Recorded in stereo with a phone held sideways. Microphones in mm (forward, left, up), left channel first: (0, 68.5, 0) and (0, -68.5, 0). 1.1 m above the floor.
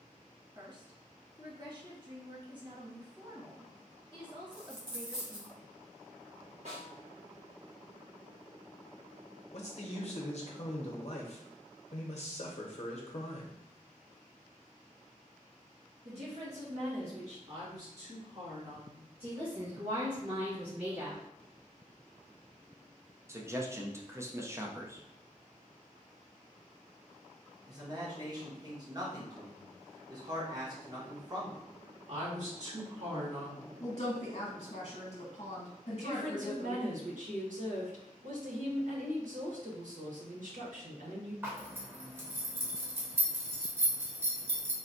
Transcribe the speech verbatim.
First, the regression of dream work is not only formal, it is also of greater impact. What's the use of his coming to life when he must suffer for his crime? The difference of manners which I was too hard on. He listened, Gawain's mind was made up. Suggestion to Christmas shoppers. His imagination paints nothing to him. His heart asks nothing from him. I was too hard on him. We'll dump the apple smasher into the pond. The difference of manners which he observed was to him an inexhaustible source of instruction and a new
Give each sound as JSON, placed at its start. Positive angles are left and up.
{"t": 0.6, "sound": "a woman speaking", "side_deg": -35, "distance_m": 1.3}
{"t": 4.5, "sound": "a dropped coin", "side_deg": -40, "distance_m": 1.9}
{"t": 6.7, "sound": "a snare drum", "side_deg": -55, "distance_m": 1.2}
{"t": 9.5, "sound": "a man speaking", "side_deg": 50, "distance_m": 0.8}
{"t": 16.1, "sound": "a woman speaking", "side_deg": -55, "distance_m": 1.0}
{"t": 17.5, "sound": "a woman speaking", "side_deg": -45, "distance_m": 1.8}
{"t": 19.2, "sound": "a woman speaking", "side_deg": -45, "distance_m": 1.3}
{"t": 23.3, "sound": "a man speaking", "side_deg": -20, "distance_m": 0.5}
{"t": 27.7, "sound": "a man speaking", "side_deg": -30, "distance_m": 1.0}
{"t": 32.1, "sound": "a woman speaking", "side_deg": -55, "distance_m": 1.8}
{"t": 33.8, "sound": "a woman speaking", "side_deg": 50, "distance_m": 1.2}
{"t": 35.9, "sound": "a woman speaking", "side_deg": -70, "distance_m": 1.1}
{"t": 41.4, "sound": "a zipper", "side_deg": -15, "distance_m": 0.8}